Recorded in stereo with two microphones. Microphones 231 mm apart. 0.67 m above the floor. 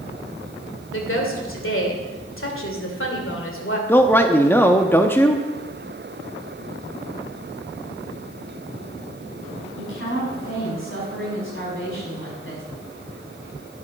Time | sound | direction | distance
0.9 | a woman speaking | 60° left (ahead or behind) | 2.5 m
3.9 | a man speaking | 10° left (ahead or behind) | 0.6 m
9.8 | a woman speaking | 60° left (ahead or behind) | 5.5 m